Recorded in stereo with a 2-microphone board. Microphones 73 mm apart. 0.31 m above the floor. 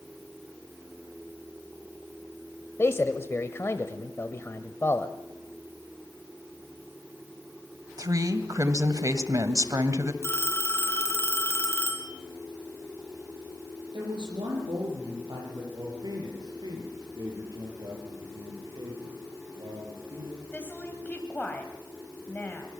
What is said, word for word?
They said it was very kind of him and fell behind and followed. Three crimson-faced men sprang to the... There was one old man fighting with all freedom. Cicely, keep quiet. Now,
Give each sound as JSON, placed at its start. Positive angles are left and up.
{"t": 2.8, "sound": "a man speaking", "side_deg": 35, "distance_m": 1.0}
{"t": 8.0, "sound": "a woman speaking", "side_deg": -50, "distance_m": 1.4}
{"t": 10.2, "sound": "a phone ringing", "side_deg": 35, "distance_m": 2.0}
{"t": 13.9, "sound": "a woman speaking", "side_deg": -85, "distance_m": 9.5}
{"t": 15.7, "sound": "a man speaking", "side_deg": -60, "distance_m": 6.5}
{"t": 20.5, "sound": "a woman speaking", "side_deg": 25, "distance_m": 1.9}